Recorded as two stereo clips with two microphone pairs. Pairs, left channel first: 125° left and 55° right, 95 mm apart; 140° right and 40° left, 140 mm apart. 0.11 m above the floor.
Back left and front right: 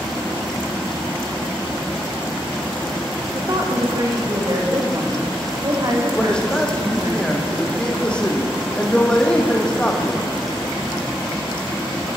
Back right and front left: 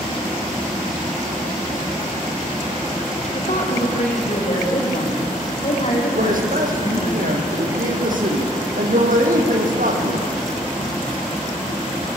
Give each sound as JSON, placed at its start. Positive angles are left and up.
{"t": 3.4, "sound": "a woman speaking", "azimuth_deg": -105, "distance_m": 6.0}
{"t": 6.2, "sound": "a man speaking", "azimuth_deg": 45, "distance_m": 5.5}